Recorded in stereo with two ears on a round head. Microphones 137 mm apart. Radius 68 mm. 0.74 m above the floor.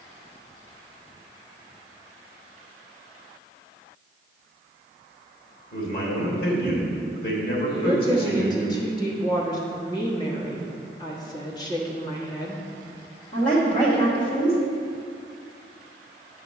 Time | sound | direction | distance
5.7 | a man speaking | 70° left (ahead or behind) | 1.9 m
7.7 | a woman speaking | 30° left (ahead or behind) | 1.1 m
13.3 | a woman speaking | 55° left (ahead or behind) | 2 m